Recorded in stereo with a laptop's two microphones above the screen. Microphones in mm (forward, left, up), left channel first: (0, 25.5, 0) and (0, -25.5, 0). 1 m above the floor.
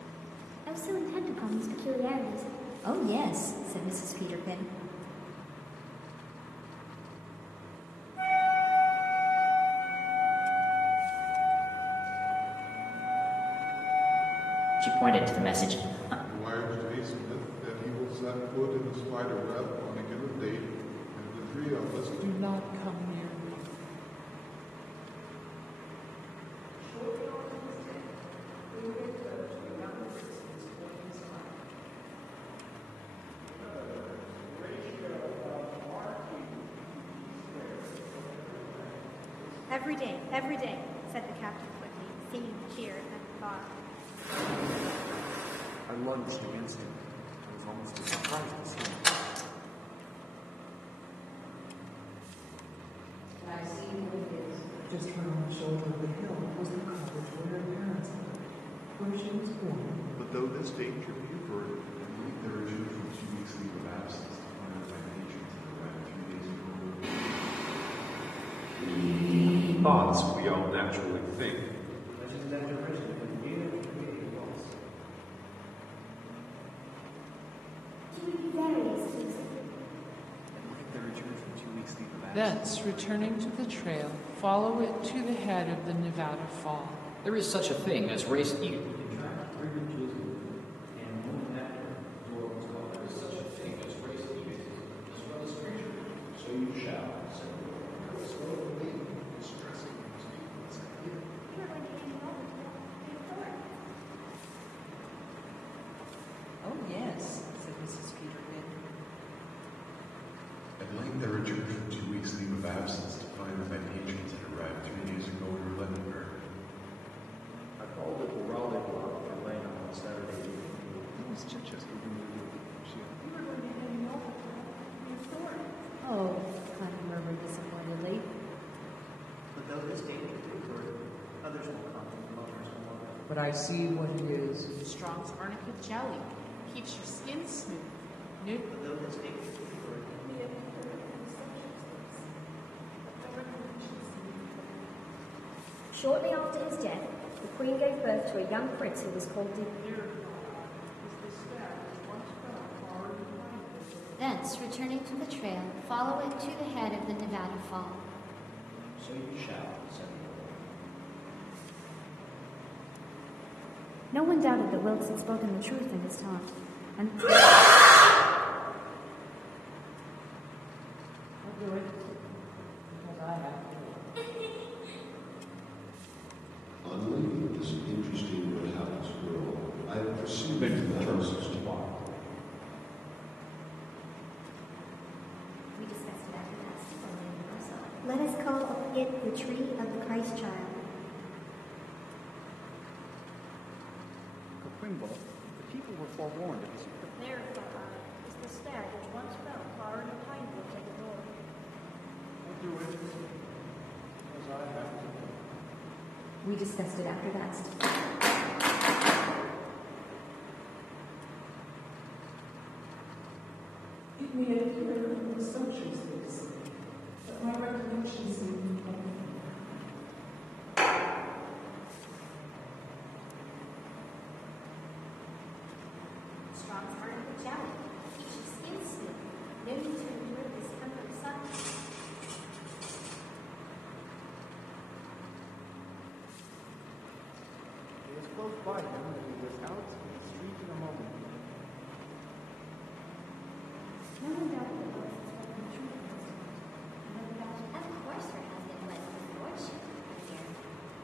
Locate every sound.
0.7 s a woman speaking: 40° right (ahead or behind), 0.6 m
2.8 s a woman speaking: 50° right (ahead or behind), 0.7 m
8.2 s a flute: 80° left, 3.5 m
14.8 s a man speaking: 15° left (ahead or behind), 1.2 m
16.2 s a man speaking: 25° right (ahead or behind), 2.0 m
22.2 s a woman speaking: 45° right (ahead or behind), 0.7 m
26.8 s a man speaking: 25° right (ahead or behind), 3.5 m
33.5 s a man speaking: 40° right (ahead or behind), 1.3 m
39.7 s a woman speaking: 5° right (ahead or behind), 0.7 m
44.2 s a splash: 55° right (ahead or behind), 2.0 m
45.9 s a man speaking: 70° right (ahead or behind), 0.8 m
48.0 s keys jangling: 10° left (ahead or behind), 0.7 m
53.4 s a woman speaking: 45° left (ahead or behind), 4 m
54.9 s a woman speaking: 60° right (ahead or behind), 3 m
60.2 s a man speaking: 40° left (ahead or behind), 0.7 m
62.0 s a man speaking: 45° right (ahead or behind), 0.8 m
67.0 s singing: 30° right (ahead or behind), 3 m
69.8 s a man speaking: 50° right (ahead or behind), 1.2 m
72.2 s a man speaking: 65° right (ahead or behind), 3.5 m
78.1 s a woman speaking: 55° right (ahead or behind), 3 m
80.5 s a man speaking: 40° right (ahead or behind), 0.9 m
82.3 s a woman speaking: 10° left (ahead or behind), 0.7 m
87.2 s a man speaking: 5° right (ahead or behind), 1.0 m
88.9 s a man speaking: 75° left (ahead or behind), 2 m
92.9 s a man speaking: 30° right (ahead or behind), 4 m
96.3 s a man speaking: 30° left (ahead or behind), 3.5 m
98.0 s a man speaking: 10° left (ahead or behind), 3.5 m
101.5 s a woman speaking: 35° right (ahead or behind), 1.0 m
106.6 s a woman speaking: 30° left (ahead or behind), 0.9 m
110.8 s a man speaking: 35° left (ahead or behind), 2 m
117.8 s a man speaking: centre (ahead or behind), 1.1 m
121.2 s a man speaking: centre (ahead or behind), 0.6 m
123.2 s a woman speaking: 75° left (ahead or behind), 1.5 m
126.0 s a woman speaking: 55° right (ahead or behind), 0.7 m
129.6 s a man speaking: 55° right (ahead or behind), 1.6 m
133.3 s a woman speaking: 65° left (ahead or behind), 0.7 m
134.8 s a woman speaking: 15° left (ahead or behind), 0.7 m
138.7 s a man speaking: 15° left (ahead or behind), 1.1 m
140.1 s a woman speaking: 45° right (ahead or behind), 2 m
145.9 s a man speaking: 45° left (ahead or behind), 0.6 m
149.8 s a woman speaking: 20° right (ahead or behind), 0.9 m
154.2 s a woman speaking: 5° right (ahead or behind), 0.6 m
159.0 s a man speaking: 25° left (ahead or behind), 1.4 m
164.1 s a woman speaking: 40° right (ahead or behind), 0.6 m
167.2 s a scream: 65° right (ahead or behind), 3 m
171.4 s a man speaking: 75° right (ahead or behind), 0.8 m
174.2 s a giggle: 50° right (ahead or behind), 2 m
176.8 s a man speaking: 5° right (ahead or behind), 2 m
180.6 s a man speaking: 20° right (ahead or behind), 1.0 m
185.7 s a woman speaking: 40° left (ahead or behind), 1.0 m
188.0 s a woman speaking: 35° left (ahead or behind), 0.8 m
194.5 s a man speaking: 25° right (ahead or behind), 0.5 m
197.2 s a woman speaking: 15° right (ahead or behind), 1.2 m
202.4 s a man speaking: 10° right (ahead or behind), 1.1 m
206.4 s a woman speaking: 55° left (ahead or behind), 0.6 m
207.8 s a clap: 30° left (ahead or behind), 1.0 m
214.2 s a woman speaking: 70° right (ahead or behind), 3 m
220.8 s a clap: 5° left (ahead or behind), 4 m
226.5 s a woman speaking: 40° left (ahead or behind), 3 m
231.4 s cutlery clinking: 20° left (ahead or behind), 2.5 m
238.1 s a man speaking: 45° right (ahead or behind), 0.7 m
244.2 s a woman speaking: 25° right (ahead or behind), 1.5 m
247.7 s a woman speaking: 15° right (ahead or behind), 2 m